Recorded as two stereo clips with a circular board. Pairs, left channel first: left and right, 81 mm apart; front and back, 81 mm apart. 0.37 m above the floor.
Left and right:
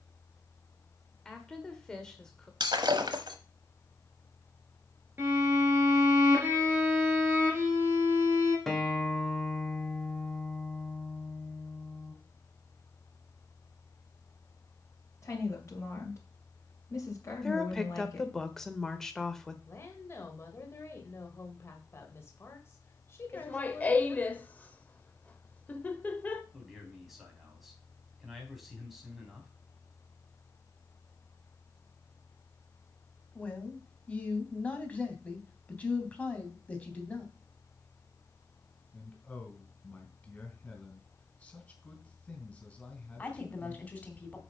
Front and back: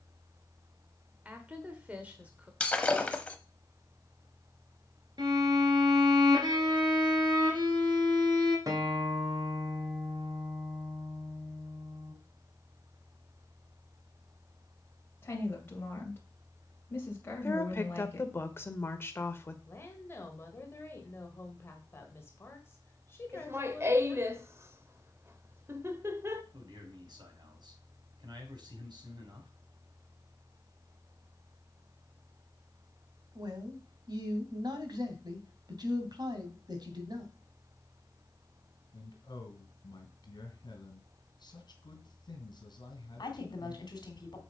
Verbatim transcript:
After the fish has cooked, Tiny looked alarmed. Missus Gardner Kara wouldn't picked like up it. the books and marched off with. Land no, Mother, there ain't no home path about Miss Parks. She drives my anus. Oh dear me, sighed Alice. Can I ever see him soon enough? Well, you, not exactly, but you implied that you did not. And oh, my dear Helen, such good things as I had. I think the most interesting people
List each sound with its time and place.
1.2 s a woman speaking: 160° left, 1.3 m
2.6 s breaking glass: 75° right, 1.0 m
5.2 s a violin: 150° right, 3 m
8.7 s a guitar: straight behind, 1.8 m
15.2 s a woman speaking: 55° left, 2 m
17.4 s a woman speaking: 10° left, 1.1 m
19.7 s a woman speaking: 50° left, 1.8 m
23.3 s laughter: 150° left, 1.0 m
26.5 s a man speaking: 175° right, 3.5 m
33.4 s a man speaking: 165° left, 2.5 m
38.9 s a man speaking: 20° left, 3 m
43.2 s a woman speaking: 25° left, 2.5 m